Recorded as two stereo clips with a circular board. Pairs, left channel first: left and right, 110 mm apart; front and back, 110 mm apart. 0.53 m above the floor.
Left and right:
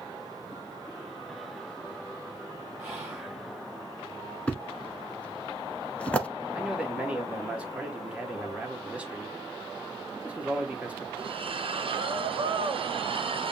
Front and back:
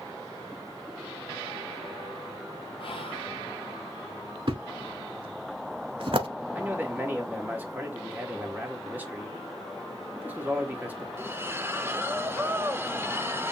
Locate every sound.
2.8 s whispering: 25° right, 3 m
4.5 s a thud: 165° left, 0.7 m
6.5 s a man speaking: 145° right, 1.0 m
11.2 s a splash: 115° right, 0.5 m